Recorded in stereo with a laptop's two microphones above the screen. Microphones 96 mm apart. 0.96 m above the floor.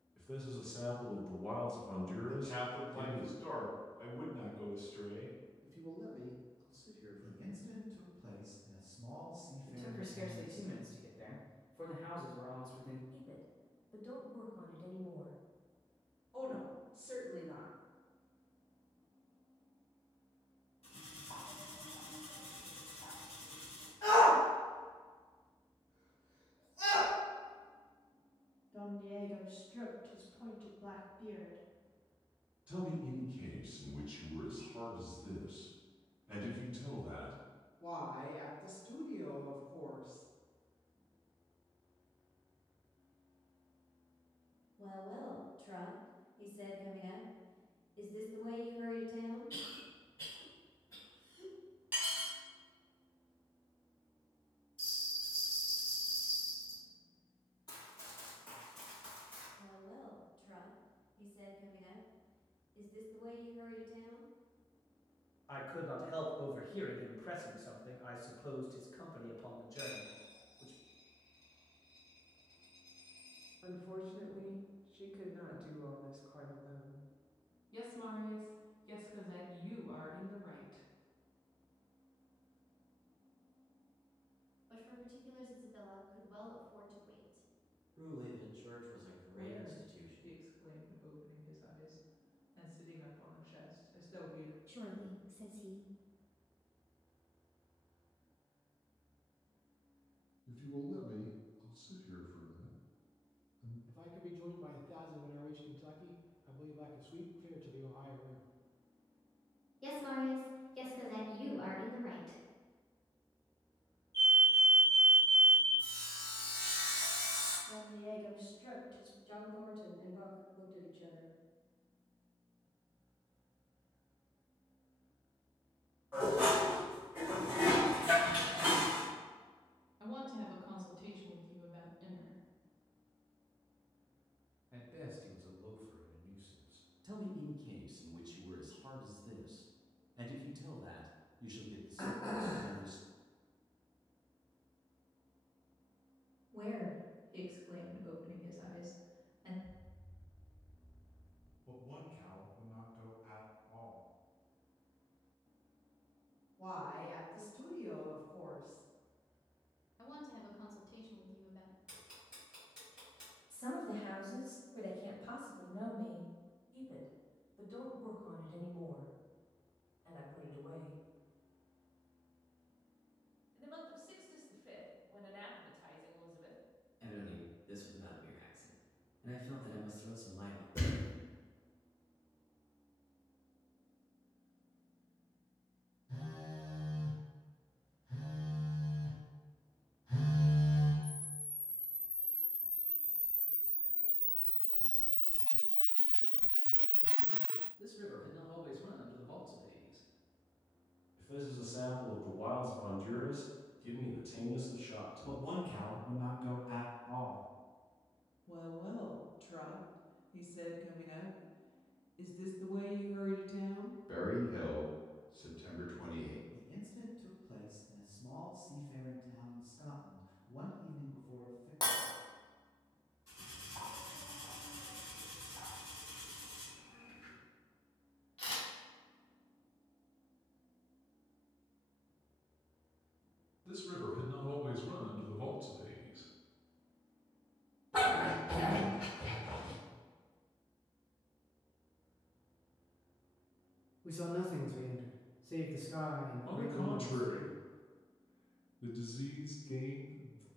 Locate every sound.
0.2 s a man speaking: 5° left (ahead or behind), 0.6 m
2.3 s a man speaking: 30° left (ahead or behind), 1.4 m
5.6 s a man speaking: 30° right (ahead or behind), 1.0 m
7.2 s a man speaking: 35° right (ahead or behind), 0.7 m
9.7 s a man speaking: 5° left (ahead or behind), 1.5 m
13.1 s a woman speaking: 15° left (ahead or behind), 0.8 m
16.3 s a woman speaking: 10° right (ahead or behind), 1.2 m
20.8 s cutlery clinking: 80° left, 0.8 m
24.0 s a shout: 45° left (ahead or behind), 1.2 m
28.7 s a woman speaking: 15° left (ahead or behind), 1.2 m
32.7 s a man speaking: 15° right (ahead or behind), 1.2 m
37.8 s a woman speaking: 55° left (ahead or behind), 1.1 m
44.8 s a woman speaking: 55° left (ahead or behind), 1.3 m
49.5 s a cough: 35° left (ahead or behind), 1.9 m
51.9 s dishes clattering: 15° right (ahead or behind), 0.7 m
54.8 s a bell: 60° left (ahead or behind), 1.4 m
57.7 s running footsteps: 40° left (ahead or behind), 1.2 m; by 59.5 s 25° right (ahead or behind), 1.1 m
59.6 s a woman speaking: 55° left (ahead or behind), 1.0 m
65.5 s a man speaking: 35° left (ahead or behind), 0.7 m
69.8 s a dropped coin: 45° left (ahead or behind), 1.1 m
73.6 s a woman speaking: 10° right (ahead or behind), 0.8 m
77.7 s a woman speaking: 50° left (ahead or behind), 1.3 m
84.7 s a woman speaking: 15° right (ahead or behind), 1.5 m
88.0 s a man speaking: 40° right (ahead or behind), 1.0 m
89.3 s a woman speaking: 40° left (ahead or behind), 1.8 m
94.7 s a woman speaking: 25° right (ahead or behind), 1.1 m
100.5 s a man speaking: 55° left (ahead or behind), 0.7 m
103.9 s a man speaking: 20° left (ahead or behind), 0.8 m
109.8 s a woman speaking: centre (ahead or behind), 1.5 m
114.1 s a fire alarm: 30° left (ahead or behind), 1.4 m
115.8 s sawing: 15° left (ahead or behind), 0.8 m
117.7 s a woman speaking: 50° left (ahead or behind), 1.0 m
119.3 s a woman speaking: 65° left (ahead or behind), 1.2 m
126.1 s dishes clattering: 15° right (ahead or behind), 1.4 m
130.0 s a woman speaking: 50° right (ahead or behind), 0.9 m
134.7 s a man speaking: 20° right (ahead or behind), 0.5 m
137.0 s a man speaking: 45° right (ahead or behind), 0.5 m
142.0 s throat clearing: 35° left (ahead or behind), 0.9 m
146.5 s a woman speaking: 45° right (ahead or behind), 1.4 m
149.6 s an explosion: 25° right (ahead or behind), 0.8 m
151.7 s a man speaking: 10° left (ahead or behind), 0.7 m
156.6 s a woman speaking: 35° left (ahead or behind), 1.7 m
160.0 s a woman speaking: 35° left (ahead or behind), 0.8 m
161.9 s ticking: 10° right (ahead or behind), 1.5 m
163.5 s a woman speaking: 45° left (ahead or behind), 1.0 m
166.7 s a woman speaking: 25° left (ahead or behind), 1.7 m
173.6 s a woman speaking: 20° right (ahead or behind), 0.9 m
177.0 s a man speaking: 30° left (ahead or behind), 1.1 m
180.8 s a thud: 25° left (ahead or behind), 0.7 m
186.1 s a phone buzzing: 50° left (ahead or behind), 1.1 m
191.0 s a camera shutter: 35° left (ahead or behind), 1.7 m
197.8 s a man speaking: 50° left (ahead or behind), 1.5 m
201.2 s a man speaking: 80° left, 1.3 m
205.2 s a man speaking: 55° left (ahead or behind), 1.6 m
208.5 s a woman speaking: 70° left (ahead or behind), 0.6 m
214.1 s a man speaking: 50° left (ahead or behind), 0.9 m
216.5 s a man speaking: 55° left (ahead or behind), 0.7 m
221.8 s breaking glass: 45° left (ahead or behind), 0.5 m
223.3 s cutlery clinking: 35° right (ahead or behind), 1.1 m
228.4 s a camera shutter: 70° left (ahead or behind), 0.9 m
233.7 s a man speaking: 15° right (ahead or behind), 0.9 m
237.9 s a dog barking: 10° right (ahead or behind), 1.3 m
244.0 s a man speaking: 25° left (ahead or behind), 0.9 m
246.4 s a man speaking: 70° left (ahead or behind), 0.6 m